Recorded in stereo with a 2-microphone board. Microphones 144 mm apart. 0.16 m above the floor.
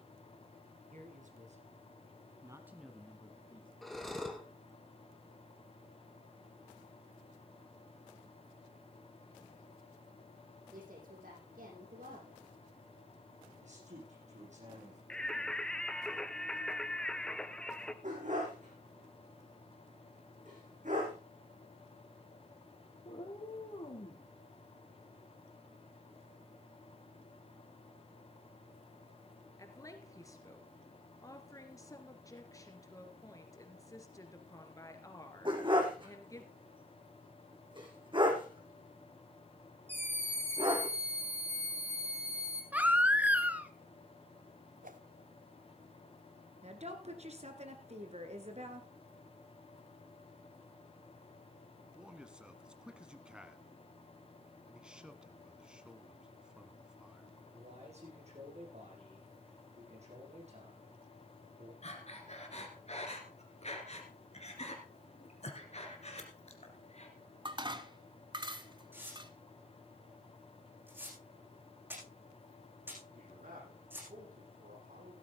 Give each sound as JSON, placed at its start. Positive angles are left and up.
{"t": 0.9, "sound": "a man speaking", "side_deg": -60, "distance_m": 3.5}
{"t": 3.8, "sound": "breathing", "side_deg": 0, "distance_m": 1.9}
{"t": 10.7, "sound": "a woman speaking", "side_deg": -75, "distance_m": 9.0}
{"t": 13.6, "sound": "a man speaking", "side_deg": -55, "distance_m": 8.5}
{"t": 15.1, "sound": "singing", "side_deg": 5, "distance_m": 0.8}
{"t": 18.0, "sound": "a dog barking", "side_deg": -60, "distance_m": 5.0}
{"t": 23.1, "sound": "a cat meowing", "side_deg": 50, "distance_m": 3.5}
{"t": 29.6, "sound": "a woman speaking", "side_deg": 25, "distance_m": 2.0}
{"t": 35.5, "sound": "a dog barking", "side_deg": -35, "distance_m": 2.5}
{"t": 39.9, "sound": "a scream", "side_deg": -50, "distance_m": 5.0}
{"t": 42.7, "sound": "a baby crying", "side_deg": -10, "distance_m": 1.0}
{"t": 44.8, "sound": "a whoosh", "side_deg": -70, "distance_m": 0.5}
{"t": 46.6, "sound": "a woman speaking", "side_deg": -50, "distance_m": 2.0}
{"t": 52.0, "sound": "a man speaking", "side_deg": -5, "distance_m": 1.2}
{"t": 57.5, "sound": "a man speaking", "side_deg": -50, "distance_m": 8.5}
{"t": 61.8, "sound": "breathing", "side_deg": 50, "distance_m": 2.5}
{"t": 67.5, "sound": "dishes clattering", "side_deg": -35, "distance_m": 0.9}
{"t": 68.9, "sound": "tearing paper", "side_deg": -15, "distance_m": 8.5}
{"t": 73.1, "sound": "a man speaking", "side_deg": -75, "distance_m": 7.0}